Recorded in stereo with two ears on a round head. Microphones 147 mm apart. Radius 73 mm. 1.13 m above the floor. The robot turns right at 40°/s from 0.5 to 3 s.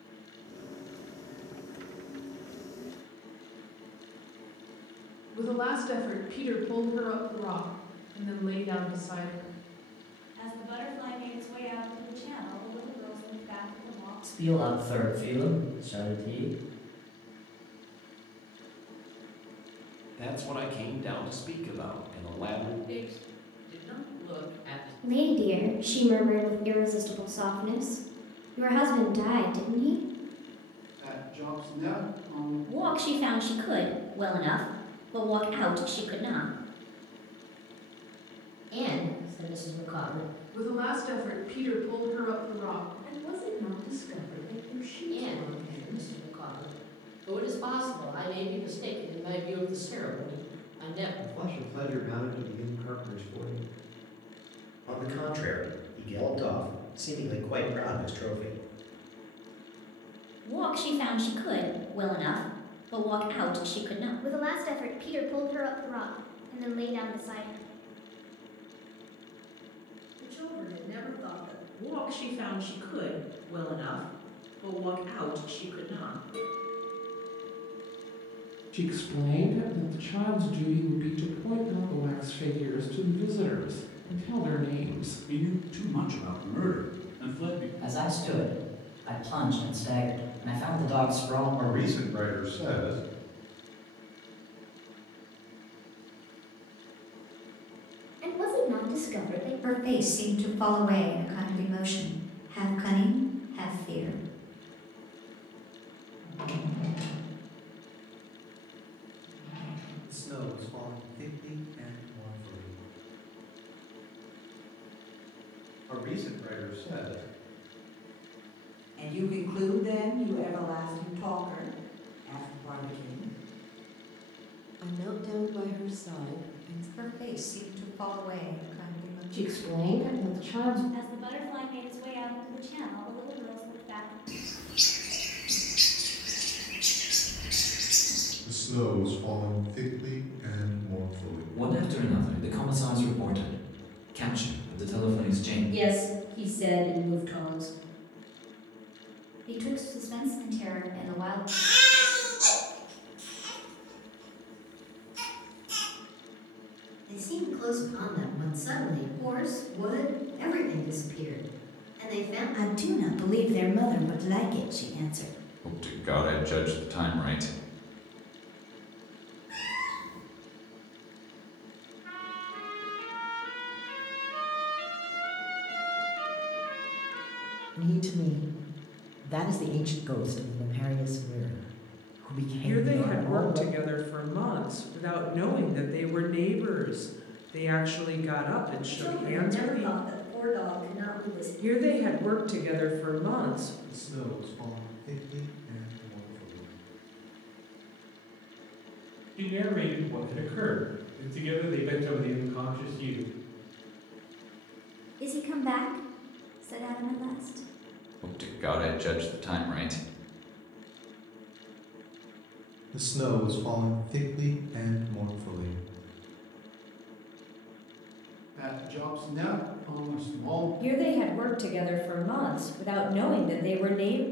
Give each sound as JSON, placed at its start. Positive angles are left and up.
{"t": 5.3, "sound": "a woman speaking", "side_deg": 25, "distance_m": 0.8}
{"t": 10.4, "sound": "a woman speaking", "side_deg": -40, "distance_m": 1.1}
{"t": 14.2, "sound": "a man speaking", "side_deg": 20, "distance_m": 1.3}
{"t": 20.2, "sound": "a man speaking", "side_deg": 10, "distance_m": 0.7}
{"t": 22.9, "sound": "a man speaking", "side_deg": 65, "distance_m": 1.8}
{"t": 25.0, "sound": "a woman speaking", "side_deg": -50, "distance_m": 0.7}
{"t": 31.0, "sound": "a man speaking", "side_deg": -60, "distance_m": 1.2}
{"t": 32.7, "sound": "a woman speaking", "side_deg": -35, "distance_m": 0.5}
{"t": 38.7, "sound": "a woman speaking", "side_deg": -80, "distance_m": 1.9}
{"t": 40.5, "sound": "a woman speaking", "side_deg": 75, "distance_m": 1.9}
{"t": 43.0, "sound": "a woman speaking", "side_deg": 25, "distance_m": 2.0}
{"t": 45.1, "sound": "a woman speaking", "side_deg": -25, "distance_m": 1.0}
{"t": 51.2, "sound": "a man speaking", "side_deg": 55, "distance_m": 1.2}
{"t": 54.9, "sound": "a man speaking", "side_deg": 60, "distance_m": 1.0}
{"t": 60.5, "sound": "a woman speaking", "side_deg": 35, "distance_m": 0.7}
{"t": 64.2, "sound": "a woman speaking", "side_deg": -10, "distance_m": 0.7}
{"t": 70.2, "sound": "a woman speaking", "side_deg": -65, "distance_m": 1.2}
{"t": 71.7, "sound": "a woman speaking", "side_deg": 80, "distance_m": 1.3}
{"t": 76.3, "sound": "a clink", "side_deg": 25, "distance_m": 1.0}
{"t": 78.7, "sound": "a woman speaking", "side_deg": 45, "distance_m": 0.6}
{"t": 85.3, "sound": "a man speaking", "side_deg": 45, "distance_m": 0.9}
{"t": 87.8, "sound": "a man speaking", "side_deg": -65, "distance_m": 1.7}
{"t": 91.6, "sound": "a man speaking", "side_deg": -20, "distance_m": 1.0}
{"t": 98.2, "sound": "a woman speaking", "side_deg": -55, "distance_m": 1.7}
{"t": 99.6, "sound": "a woman speaking", "side_deg": 15, "distance_m": 1.4}
{"t": 106.2, "sound": "a drawer", "side_deg": 50, "distance_m": 0.7}
{"t": 110.0, "sound": "a man speaking", "side_deg": -15, "distance_m": 1.0}
{"t": 115.9, "sound": "a man speaking", "side_deg": 10, "distance_m": 1.4}
{"t": 119.0, "sound": "a woman speaking", "side_deg": 35, "distance_m": 1.4}
{"t": 124.8, "sound": "a woman speaking", "side_deg": 0, "distance_m": 0.6}
{"t": 127.0, "sound": "a woman speaking", "side_deg": 20, "distance_m": 0.7}
{"t": 129.3, "sound": "a woman speaking", "side_deg": -5, "distance_m": 1.5}
{"t": 130.9, "sound": "a woman speaking", "side_deg": -35, "distance_m": 0.7}
{"t": 134.3, "sound": "a bird", "side_deg": 5, "distance_m": 0.8}
{"t": 138.4, "sound": "a man speaking", "side_deg": -70, "distance_m": 1.3}
{"t": 141.5, "sound": "a man speaking", "side_deg": 65, "distance_m": 1.3}
{"t": 145.7, "sound": "a woman speaking", "side_deg": -50, "distance_m": 1.4}
{"t": 149.5, "sound": "a woman speaking", "side_deg": -5, "distance_m": 1.5}
{"t": 151.5, "sound": "a baby crying", "side_deg": -15, "distance_m": 1.2}
{"t": 157.1, "sound": "a woman speaking", "side_deg": 75, "distance_m": 1.9}
{"t": 162.5, "sound": "a woman speaking", "side_deg": 50, "distance_m": 0.6}
{"t": 165.6, "sound": "a man speaking", "side_deg": 15, "distance_m": 0.6}
{"t": 169.5, "sound": "a cat meowing", "side_deg": 10, "distance_m": 1.6}
{"t": 172.0, "sound": "a trumpet", "side_deg": -60, "distance_m": 1.3}
{"t": 177.8, "sound": "a man speaking", "side_deg": 5, "distance_m": 0.5}
{"t": 182.6, "sound": "a woman speaking", "side_deg": 80, "distance_m": 0.6}
{"t": 188.9, "sound": "a woman speaking", "side_deg": 70, "distance_m": 1.2}
{"t": 191.6, "sound": "a woman speaking", "side_deg": -65, "distance_m": 0.6}
{"t": 193.9, "sound": "a man speaking", "side_deg": -75, "distance_m": 0.9}
{"t": 199.4, "sound": "a man speaking", "side_deg": -40, "distance_m": 1.2}
{"t": 205.2, "sound": "a woman speaking", "side_deg": -15, "distance_m": 0.5}
{"t": 208.2, "sound": "a man speaking", "side_deg": -5, "distance_m": 0.5}
{"t": 212.9, "sound": "a man speaking", "side_deg": -25, "distance_m": 0.5}
{"t": 218.6, "sound": "a man speaking", "side_deg": -75, "distance_m": 1.0}
{"t": 220.8, "sound": "a woman speaking", "side_deg": 30, "distance_m": 0.6}